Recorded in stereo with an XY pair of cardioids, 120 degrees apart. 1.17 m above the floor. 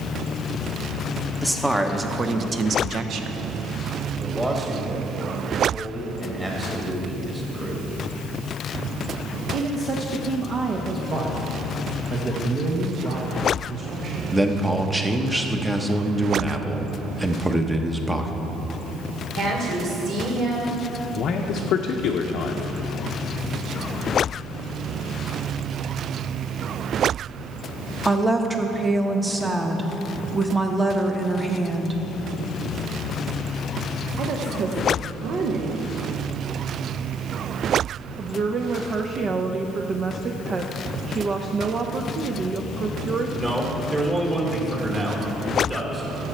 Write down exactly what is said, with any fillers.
This far, it was according to Tim's conjecture. The lawsuit and absolutely disapproved. Even such became I was bought as the community's job construction. Then Paul changed the gasoline into an apple and put it in his pocket. Can't you see him? Why at this particular time? I left her pale and sad, with my letter in her hand. I just took it. Observing with partiality for domestic pets, she lost no opportunity of procuring. No, there was only one thing for her now. Ducks.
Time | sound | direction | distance
1.4 | a man speaking | straight ahead | 1.0 m
4.2 | a man speaking | 15° right | 1.9 m
9.5 | a woman speaking | 45° right | 0.9 m
11.1 | a man speaking | 40° right | 1.2 m
14.3 | a man speaking | 5° right | 0.9 m
19.4 | a woman speaking | 65° right | 3 m
21.2 | a man speaking | 60° left | 0.7 m
28.1 | a woman speaking | 15° right | 1.1 m
34.2 | a woman speaking | 60° right | 0.9 m
38.2 | a woman speaking | 35° right | 0.6 m
43.4 | a man speaking | 25° right | 2.0 m